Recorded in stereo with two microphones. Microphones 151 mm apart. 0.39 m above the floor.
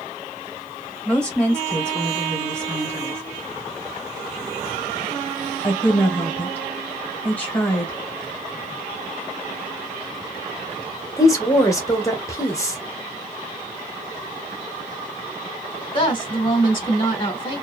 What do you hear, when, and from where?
1.1 s a woman speaking: 5° left (ahead or behind), 1.4 m
5.6 s a woman speaking: 10° left (ahead or behind), 1.2 m
11.2 s a woman speaking: 20° left (ahead or behind), 1.0 m
15.9 s a woman speaking: 30° left (ahead or behind), 0.9 m